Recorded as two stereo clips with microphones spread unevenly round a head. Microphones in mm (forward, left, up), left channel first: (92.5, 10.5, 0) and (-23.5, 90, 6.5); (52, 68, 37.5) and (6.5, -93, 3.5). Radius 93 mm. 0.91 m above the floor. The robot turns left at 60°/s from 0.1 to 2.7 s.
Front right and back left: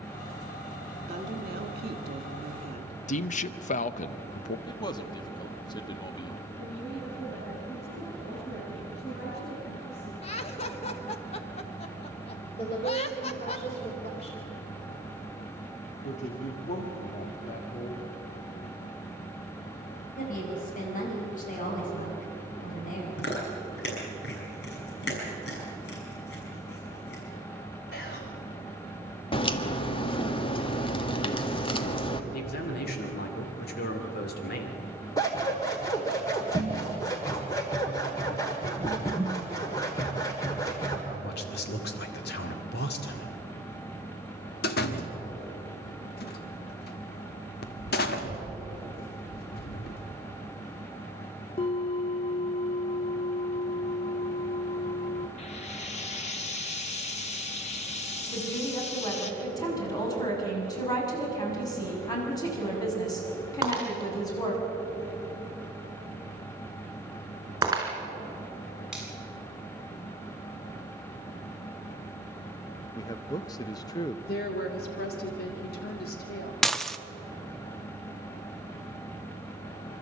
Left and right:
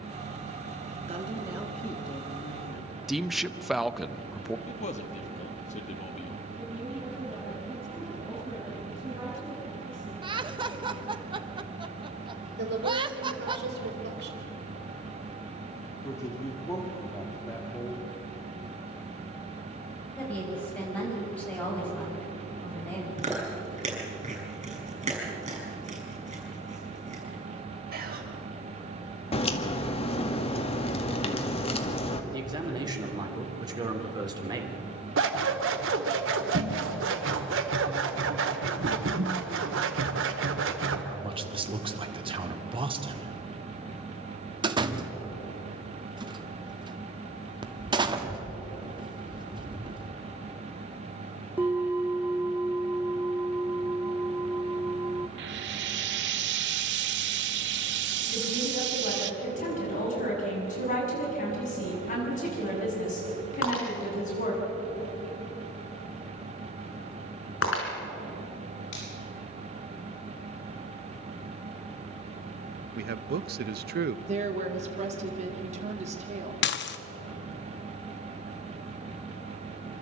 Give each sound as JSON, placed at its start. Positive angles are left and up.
{"t": 1.1, "sound": "a woman speaking", "azimuth_deg": -160, "distance_m": 2.0}
{"t": 3.1, "sound": "a man speaking", "azimuth_deg": -25, "distance_m": 0.7}
{"t": 4.7, "sound": "a man speaking", "azimuth_deg": 25, "distance_m": 1.6}
{"t": 6.6, "sound": "a woman speaking", "azimuth_deg": -45, "distance_m": 9.0}
{"t": 10.2, "sound": "laughter", "azimuth_deg": -65, "distance_m": 1.3}
{"t": 12.6, "sound": "a woman speaking", "azimuth_deg": -95, "distance_m": 4.0}
{"t": 16.0, "sound": "a woman speaking", "azimuth_deg": -5, "distance_m": 2.5}
{"t": 20.2, "sound": "a woman speaking", "azimuth_deg": -10, "distance_m": 6.5}
{"t": 23.2, "sound": "chewing", "azimuth_deg": -55, "distance_m": 6.5}
{"t": 27.9, "sound": "whispering", "azimuth_deg": -75, "distance_m": 4.0}
{"t": 29.3, "sound": "a crack", "azimuth_deg": 15, "distance_m": 1.6}
{"t": 32.3, "sound": "a man speaking", "azimuth_deg": -40, "distance_m": 3.0}
{"t": 35.2, "sound": "scissors", "azimuth_deg": -110, "distance_m": 1.6}
{"t": 41.1, "sound": "a man speaking", "azimuth_deg": -50, "distance_m": 2.0}
{"t": 44.6, "sound": "a door slam", "azimuth_deg": -45, "distance_m": 1.4}
{"t": 51.6, "sound": "a bell", "azimuth_deg": -45, "distance_m": 0.7}
{"t": 55.4, "sound": "frying", "azimuth_deg": -90, "distance_m": 1.0}
{"t": 58.3, "sound": "a woman speaking", "azimuth_deg": 30, "distance_m": 7.0}
{"t": 63.6, "sound": "breaking glass", "azimuth_deg": 80, "distance_m": 5.0}
{"t": 68.9, "sound": "a finger snap", "azimuth_deg": 60, "distance_m": 9.0}
{"t": 73.0, "sound": "a man speaking", "azimuth_deg": -100, "distance_m": 0.5}
{"t": 74.3, "sound": "a woman speaking", "azimuth_deg": -60, "distance_m": 1.9}
{"t": 76.6, "sound": "dishes clattering", "azimuth_deg": 55, "distance_m": 1.0}